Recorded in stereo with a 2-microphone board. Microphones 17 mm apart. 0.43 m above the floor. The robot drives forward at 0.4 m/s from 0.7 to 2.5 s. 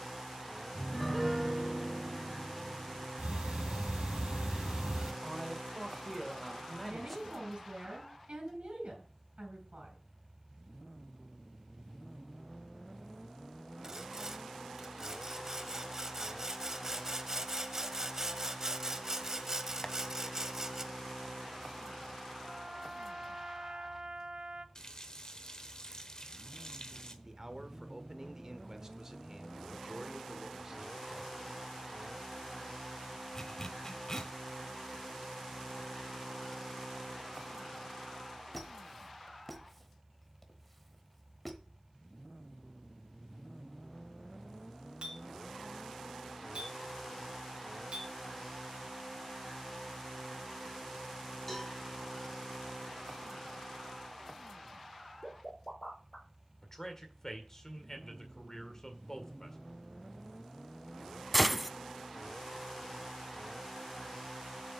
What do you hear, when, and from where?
0.8 s a piano: centre (ahead or behind), 1.5 m
3.2 s ticking: 80° right, 4.5 m
5.2 s a man speaking: 5° left (ahead or behind), 1.9 m
6.9 s a woman speaking: 70° right (ahead or behind), 5 m
13.8 s sawing: 30° right (ahead or behind), 0.7 m
19.8 s tapping: 20° left (ahead or behind), 0.8 m
22.4 s a trumpet: 60° right (ahead or behind), 0.7 m
24.8 s a running tap: 40° left (ahead or behind), 1.0 m
27.2 s a man speaking: 25° right (ahead or behind), 1.1 m
33.3 s a zipper: 30° left (ahead or behind), 1.0 m
38.5 s a squeak: centre (ahead or behind), 1.1 m
45.0 s a clink: 50° right (ahead or behind), 3 m
51.5 s a cowbell: 15° left (ahead or behind), 1.8 m
55.2 s a pop: 20° left (ahead or behind), 2.5 m
56.6 s a man speaking: 25° left (ahead or behind), 1.6 m
61.3 s a gunshot: centre (ahead or behind), 0.5 m